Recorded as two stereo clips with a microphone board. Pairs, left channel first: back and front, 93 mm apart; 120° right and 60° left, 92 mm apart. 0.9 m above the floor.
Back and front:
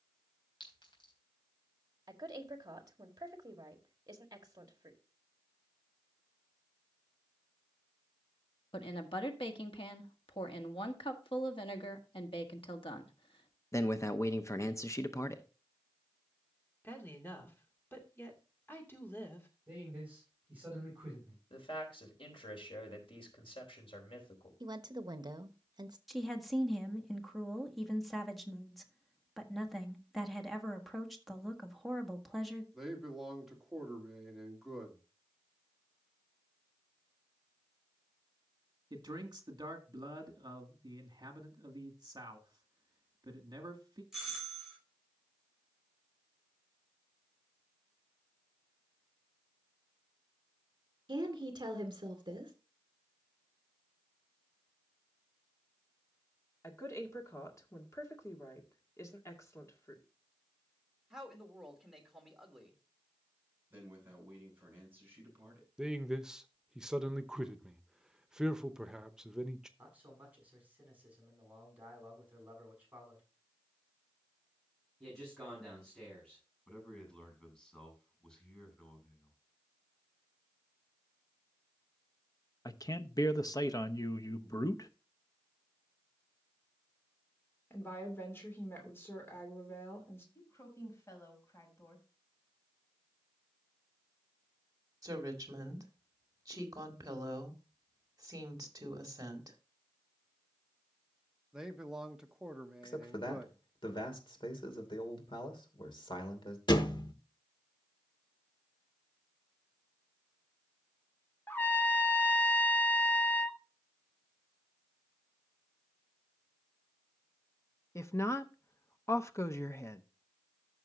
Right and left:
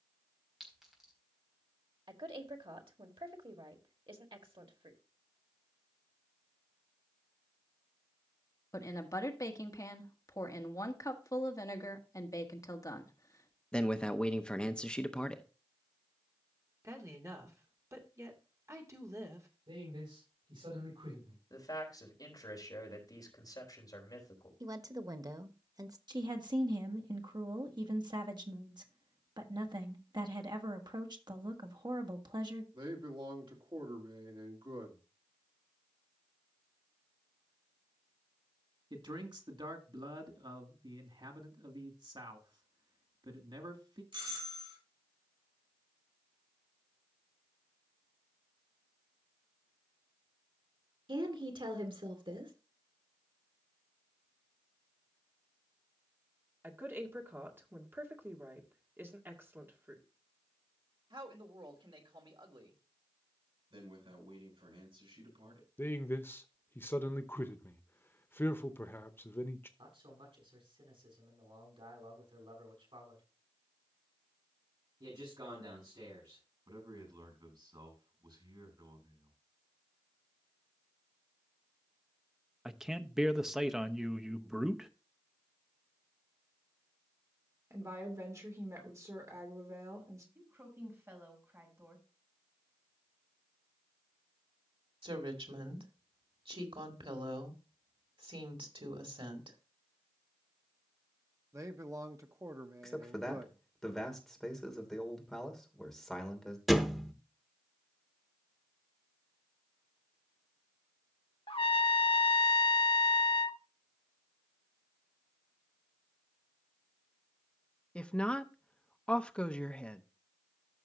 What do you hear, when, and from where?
0.6 s a clink: 145° left, 4 m
2.1 s a woman speaking: 45° left, 1.7 m
8.7 s a woman speaking: 170° right, 1.6 m
13.7 s a man speaking: 170° left, 0.7 m
16.8 s a woman speaking: 115° left, 2.5 m
19.7 s a man speaking: 75° left, 6 m
21.5 s a man speaking: 165° right, 3.5 m
24.6 s a woman speaking: 25° left, 1.0 m
26.1 s a woman speaking: 90° left, 1.7 m
32.7 s a man speaking: 85° left, 2.5 m
38.9 s a man speaking: 35° left, 2 m
44.1 s a doorbell: 85° left, 6 m
51.1 s a woman speaking: 35° left, 2 m
56.6 s a woman speaking: 125° left, 2 m
61.1 s a man speaking: 85° left, 3 m
63.7 s a man speaking: 70° left, 8.5 m
65.8 s a man speaking: 75° right, 0.8 m
69.8 s a man speaking: 75° left, 6.5 m
75.0 s a man speaking: 85° left, 6.5 m
76.7 s a man speaking: 95° left, 6.5 m
82.7 s a man speaking: 145° left, 0.8 m
87.7 s a woman speaking: 115° left, 2.5 m
90.3 s a woman speaking: 125° left, 4.5 m
95.0 s a woman speaking: 50° left, 2.5 m
101.5 s a man speaking: 80° left, 1.0 m
102.8 s a man speaking: 155° left, 2.5 m
106.7 s a thud: 150° left, 0.9 m
111.5 s a trumpet: 110° right, 0.7 m
118.0 s a woman speaking: 175° left, 0.7 m